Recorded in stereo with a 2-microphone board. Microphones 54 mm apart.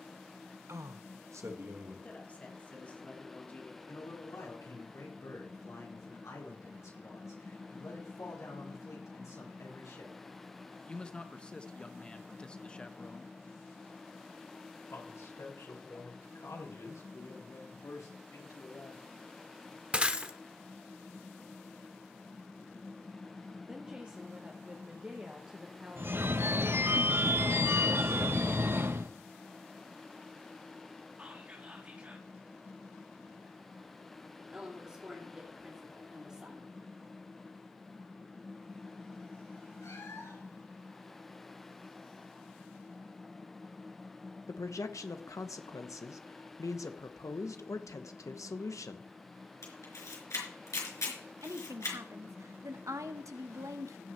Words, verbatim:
Oh. Said the young one. That upset, said his clever Gogeta. In a little while came a great bird flying with an island in its claws, and let it fall down on the fleet and sunk every ship. You must not persist, young man, protested the chaperone. On the steps of one of the cottages, the young man burst into a laugh. Then Jason went up with Medea to the palace. Ellen was sworn to get the principal and the son. The projection of consequences means a proposed or tentative solution. If anything happens, then I am to be blamed for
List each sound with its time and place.
0.7 s a man speaking: 55° right (ahead or behind), 0.6 m; by 1.9 s 50° right (ahead or behind), 2.0 m
2.0 s a man speaking: 30° left (ahead or behind), 2.5 m
3.9 s a man speaking: 80° left, 4.5 m
10.8 s a man speaking: 15° left (ahead or behind), 0.8 m
14.9 s a man speaking: 65° left (ahead or behind), 4 m
17.1 s a man speaking: 80° left, 3 m
19.9 s breaking glass: 20° right (ahead or behind), 0.8 m
23.7 s a woman speaking: 20° right (ahead or behind), 1.2 m
26.0 s a phone ringing: 50° right (ahead or behind), 0.7 m
31.2 s whispering: 25° right (ahead or behind), 3 m
34.5 s a woman speaking: 15° right (ahead or behind), 3 m
39.8 s a cat meowing: 80° left, 6 m
44.5 s a man speaking: 75° left (ahead or behind), 1.1 m
49.6 s a camera shutter: 65° left (ahead or behind), 4 m
51.1 s a woman speaking: 70° right (ahead or behind), 1.0 m